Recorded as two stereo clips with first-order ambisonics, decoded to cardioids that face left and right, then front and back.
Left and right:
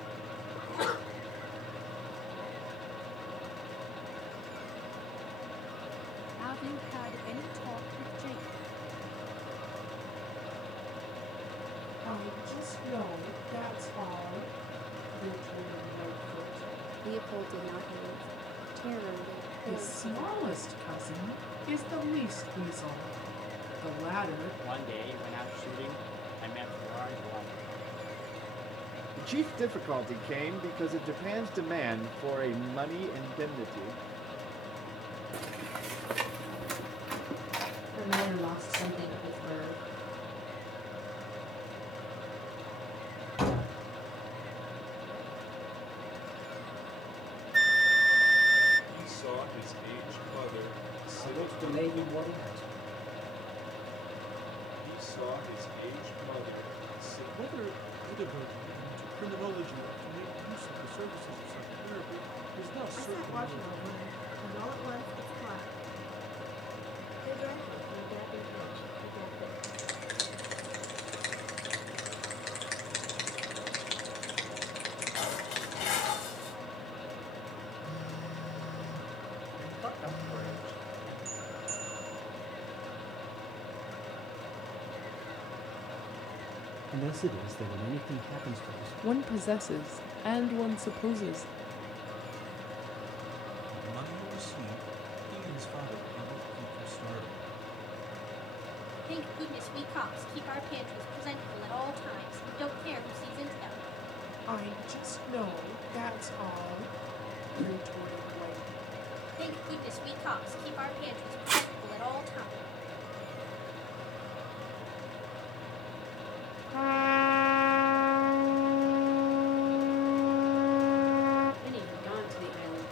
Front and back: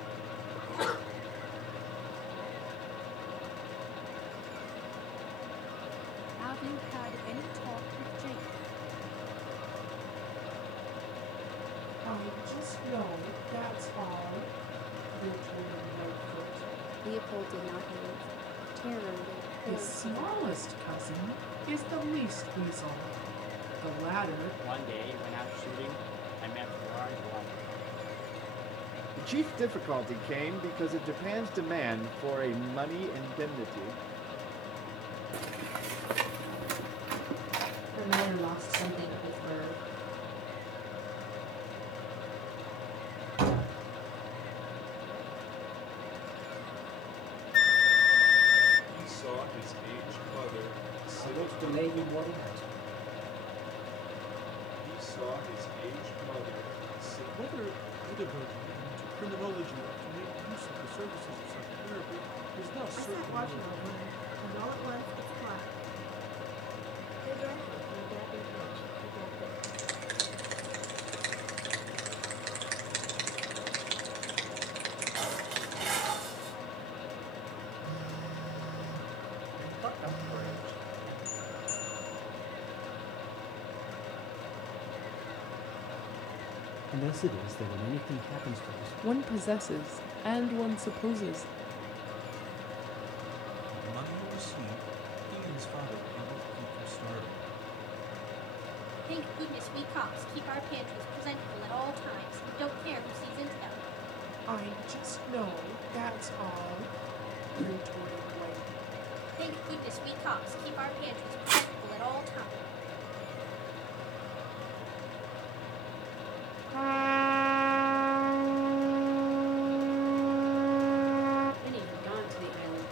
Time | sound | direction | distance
0.6 | a sneeze | 50° left | 1.7 m
6.4 | a woman speaking | 45° left | 0.7 m
12.0 | a woman speaking | 155° left | 7.5 m
17.0 | a woman speaking | 60° right | 0.8 m
19.7 | a woman speaking | 155° left | 4.5 m
24.6 | a man speaking | 25° left | 1.1 m
29.2 | a man speaking | 140° right | 0.7 m
35.3 | footsteps | 155° right | 2 m
38.0 | a woman speaking | straight behind | 4.5 m
43.4 | a door slam | 175° left | 8.5 m
47.5 | a flute | 15° right | 0.5 m
48.9 | a man speaking | 60° left | 1.8 m
51.1 | a man speaking | 160° left | 7 m
54.8 | a man speaking | 90° left | 3 m
57.3 | a man speaking | 105° right | 0.8 m
63.0 | a woman speaking | 165° left | 4.5 m
67.2 | a woman speaking | 70° left | 2.5 m
69.6 | a finger snap | 155° left | 3.5 m
75.2 | dishes clattering | 120° left | 1.9 m
77.8 | a phone buzzing | 165° left | 3 m
79.6 | a man speaking | 160° left | 3 m
81.2 | a bell | 20° right | 1.2 m
86.9 | a man speaking | 30° right | 1.0 m
89.0 | a woman speaking | 60° left | 0.6 m
93.7 | a man speaking | 150° right | 2.5 m
99.1 | a woman speaking | 155° left | 3 m
104.5 | a woman speaking | 140° left | 2 m
107.5 | a whoosh | 100° left | 3 m
109.4 | a woman speaking | 165° left | 3 m
111.5 | tape being pulled | 155° right | 0.8 m
116.7 | a trumpet | 115° left | 2.5 m
121.6 | a woman speaking | 145° left | 6 m